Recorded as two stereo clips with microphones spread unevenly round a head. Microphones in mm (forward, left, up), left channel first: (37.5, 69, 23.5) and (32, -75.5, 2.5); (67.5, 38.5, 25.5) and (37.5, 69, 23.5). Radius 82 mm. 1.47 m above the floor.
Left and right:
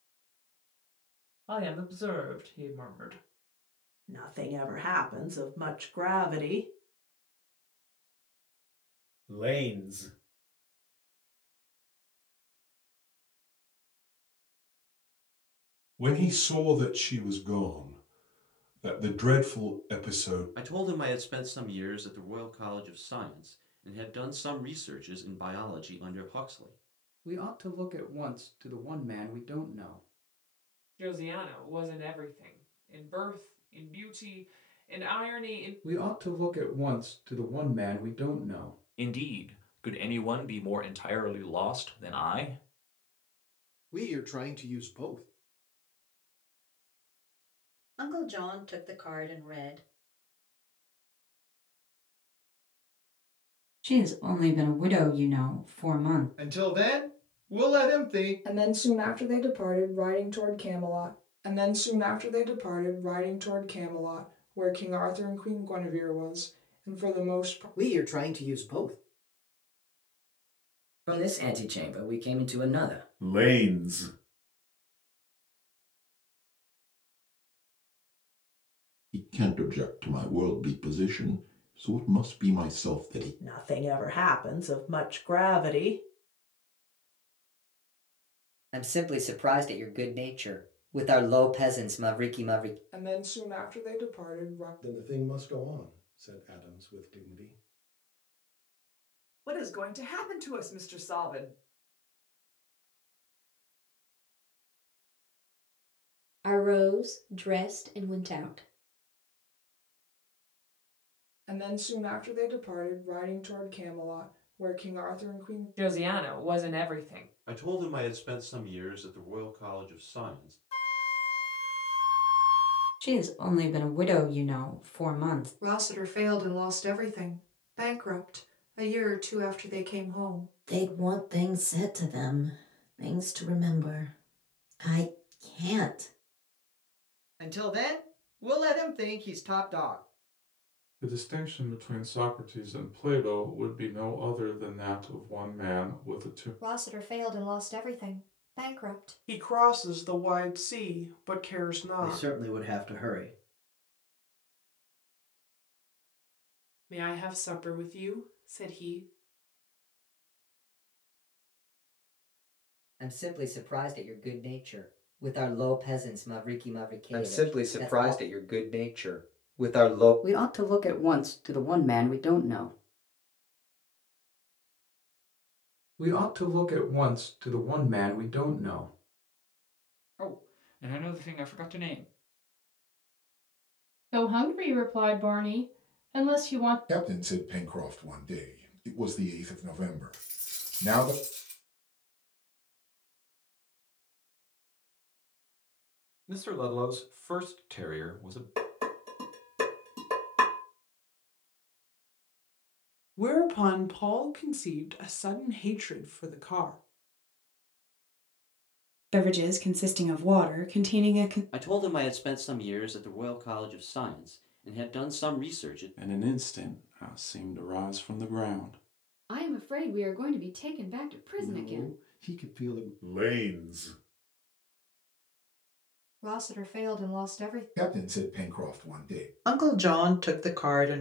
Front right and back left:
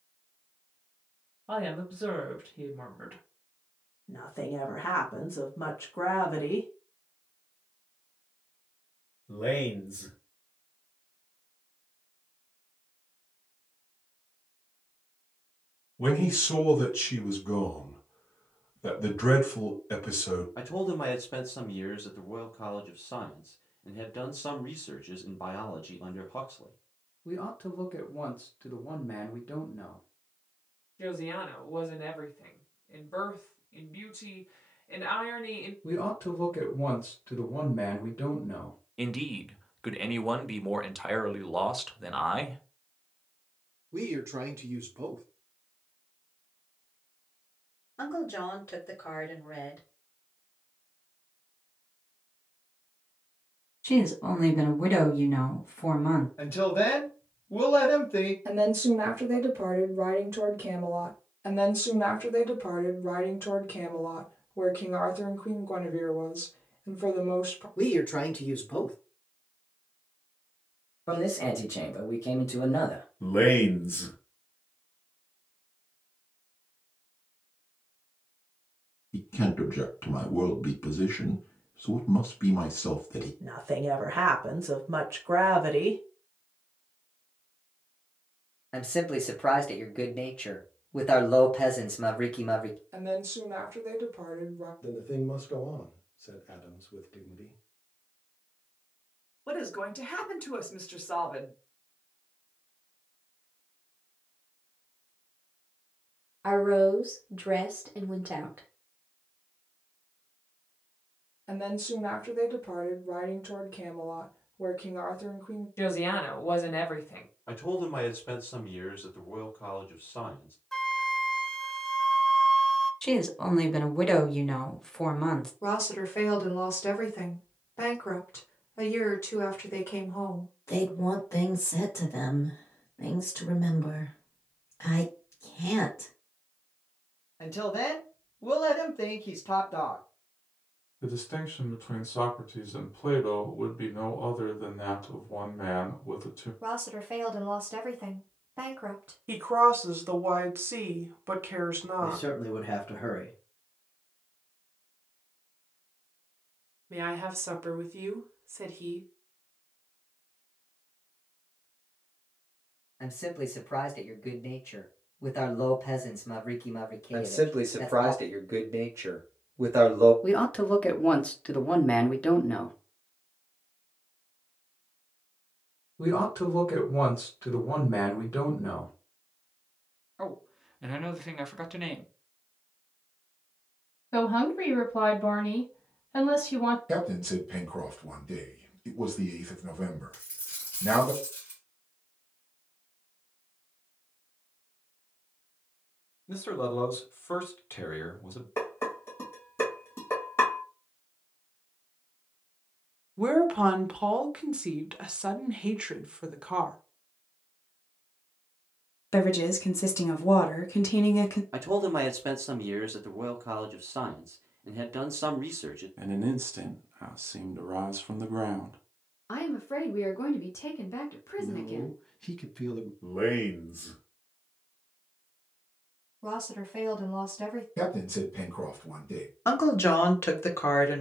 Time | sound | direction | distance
1.5 | a woman speaking | 150° right | 0.8 m
4.1 | a woman speaking | 80° right | 0.8 m
9.3 | a man speaking | 50° right | 1.4 m
16.0 | a man speaking | 50° right | 1.6 m
20.6 | a man speaking | 100° right | 0.6 m
27.2 | a man speaking | 105° right | 0.7 m
31.0 | a woman speaking | 65° right | 1.1 m
35.8 | a man speaking | 110° right | 1.3 m
39.0 | a man speaking | 50° left | 0.8 m
43.9 | a man speaking | 165° left | 0.6 m
48.0 | a woman speaking | 60° right | 1.3 m
53.8 | a woman speaking | 50° right | 1.7 m
56.4 | a woman speaking | 90° right | 0.8 m
58.5 | a woman speaking | straight behind | 0.6 m
61.4 | a woman speaking | 100° right | 1.1 m
67.8 | a man speaking | 15° left | 0.9 m
71.1 | a man speaking | 90° right | 0.8 m
73.2 | a man speaking | 15° right | 1.1 m
79.1 | a man speaking | 45° right | 1.6 m
83.4 | a woman speaking | 140° left | 0.8 m
88.7 | a man speaking | 115° right | 0.6 m
92.9 | a woman speaking | 155° left | 0.7 m
94.8 | a man speaking | 80° right | 1.2 m
99.5 | a woman speaking | 15° left | 0.9 m
106.4 | a woman speaking | 150° right | 0.6 m
111.5 | a woman speaking | 110° right | 1.0 m
115.8 | a woman speaking | 20° right | 1.1 m
117.5 | a man speaking | 100° right | 1.3 m
120.7 | a flute | 35° left | 0.6 m
123.0 | a woman speaking | 35° left | 1.0 m
125.6 | a woman speaking | 90° right | 1.2 m
130.7 | a woman speaking | 85° right | 1.4 m
137.4 | a woman speaking | 85° right | 0.7 m
141.0 | a man speaking | 65° right | 1.4 m
146.6 | a woman speaking | 155° right | 0.8 m
149.3 | a woman speaking | 110° left | 0.7 m
152.0 | a man speaking | 105° right | 0.7 m
156.9 | a woman speaking | 125° left | 0.7 m
163.0 | a man speaking | 55° right | 1.6 m
167.1 | a man speaking | straight behind | 0.6 m
170.2 | a man speaking | 15° left | 0.8 m
176.0 | a man speaking | 110° right | 1.3 m
180.2 | a man speaking | 55° left | 1.0 m
184.1 | a woman speaking | 50° right | 1.6 m
186.9 | a man speaking | 140° right | 0.8 m
190.1 | a dropped coin | 65° right | 1.8 m
196.3 | a man speaking | 15° right | 0.9 m
198.6 | dishes clattering | 45° right | 1.4 m
203.2 | a woman speaking | 70° left | 0.6 m
209.1 | a woman speaking | 45° right | 0.7 m
211.5 | a man speaking | 140° left | 0.5 m
216.0 | a man speaking | 125° left | 0.5 m
219.3 | a woman speaking | 35° right | 0.6 m
221.4 | a man speaking | 35° left | 1.2 m
223.0 | a man speaking | 115° right | 0.8 m
226.2 | a woman speaking | 135° right | 0.9 m
227.8 | a man speaking | 115° right | 1.4 m
229.4 | a woman speaking | 25° right | 0.9 m